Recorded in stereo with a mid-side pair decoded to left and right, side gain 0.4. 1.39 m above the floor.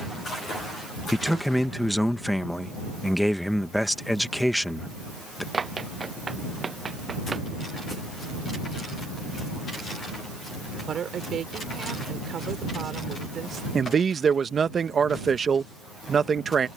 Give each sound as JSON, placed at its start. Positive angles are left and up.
{"t": 1.1, "sound": "a man speaking", "azimuth_deg": 0}
{"t": 5.5, "sound": "running footsteps", "azimuth_deg": -35}
{"t": 10.9, "sound": "a woman speaking", "azimuth_deg": -60}
{"t": 13.8, "sound": "a man speaking", "azimuth_deg": -45}